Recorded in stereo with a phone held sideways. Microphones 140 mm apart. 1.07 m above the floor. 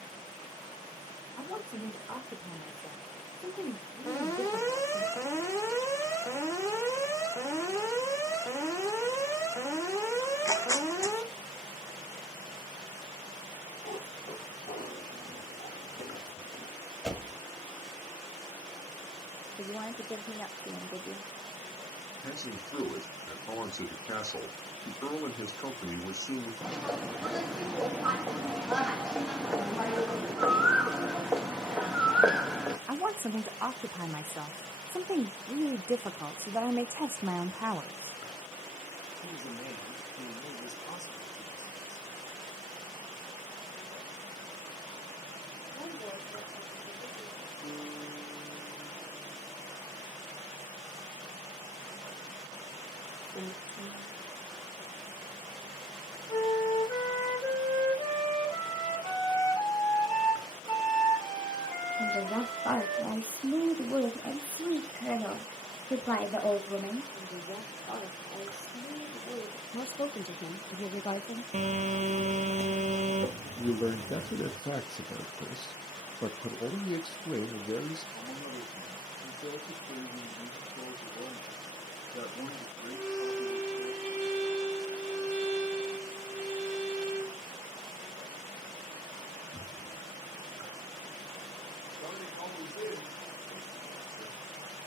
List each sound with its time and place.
1.4 s a woman speaking: 15° left (ahead or behind), 1.0 m
4.1 s an alarm: 20° left (ahead or behind), 1.5 m
10.2 s tearing paper: 25° left (ahead or behind), 0.7 m
13.8 s a cat meowing: 65° left (ahead or behind), 2 m
17.0 s a door slam: 5° left (ahead or behind), 1.0 m
19.6 s a woman speaking: 15° left (ahead or behind), 0.7 m
22.2 s a man speaking: 25° left (ahead or behind), 1.1 m
26.6 s a bird: 5° right (ahead or behind), 0.7 m
32.9 s a woman speaking: 15° right (ahead or behind), 0.5 m
39.2 s a man speaking: 60° left (ahead or behind), 1.2 m
45.7 s a woman speaking: 70° left (ahead or behind), 3 m
47.6 s a guitar: 70° left (ahead or behind), 4 m
53.2 s a woman speaking: 45° left (ahead or behind), 2.0 m
56.3 s a flute: 30° left (ahead or behind), 2.5 m
62.0 s a woman speaking: 10° left (ahead or behind), 2 m
67.1 s a woman speaking: 45° left (ahead or behind), 3 m
69.7 s a woman speaking: 45° left (ahead or behind), 0.5 m
71.5 s a phone buzzing: 55° right (ahead or behind), 0.7 m
73.6 s a man speaking: 30° left (ahead or behind), 0.7 m
78.1 s a man speaking: 70° left (ahead or behind), 1.4 m
82.9 s a violin: 65° left (ahead or behind), 2.5 m
89.5 s a cupboard door: 40° left (ahead or behind), 1.4 m
92.0 s a man speaking: 65° left (ahead or behind), 3.5 m